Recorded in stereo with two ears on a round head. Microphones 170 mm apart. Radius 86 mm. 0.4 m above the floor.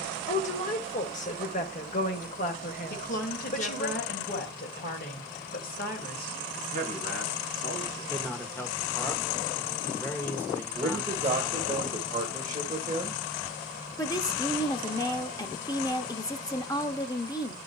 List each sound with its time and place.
0.3 s a woman speaking: 40° left (ahead or behind), 1.5 m
2.9 s a woman speaking: 50° left (ahead or behind), 2.5 m
6.5 s a man speaking: 40° left (ahead or behind), 4.5 m
8.1 s a man speaking: 10° left (ahead or behind), 1.1 m
10.8 s a man speaking: 20° right (ahead or behind), 1.7 m
14.0 s a woman speaking: 20° left (ahead or behind), 0.9 m